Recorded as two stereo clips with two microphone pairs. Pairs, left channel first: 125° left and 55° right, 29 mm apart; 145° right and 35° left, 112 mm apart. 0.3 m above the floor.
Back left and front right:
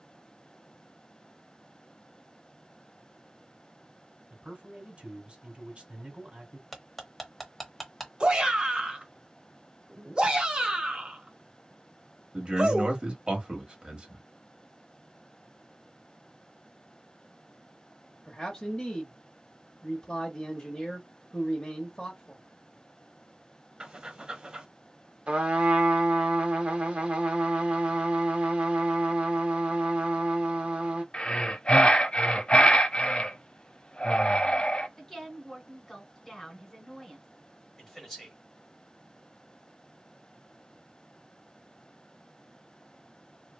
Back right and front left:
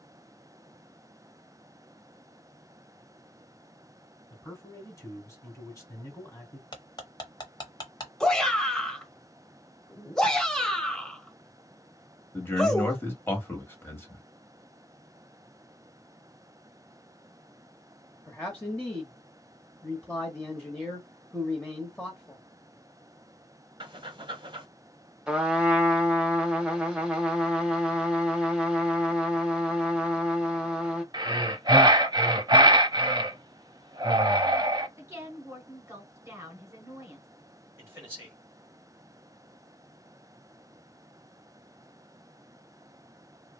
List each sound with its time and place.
4.3 s a man speaking: 90° right, 1.8 m
6.7 s cutlery clinking: 140° right, 0.9 m
8.2 s a shout: 60° right, 1.0 m
12.3 s a man speaking: 80° right, 1.2 m
18.3 s a man speaking: 160° left, 0.9 m
23.8 s breathing: straight ahead, 0.7 m
25.3 s a trumpet: 40° right, 0.8 m
31.1 s breathing: 80° left, 0.5 m
35.0 s a woman speaking: 55° left, 1.4 m
37.8 s a man speaking: 50° left, 1.1 m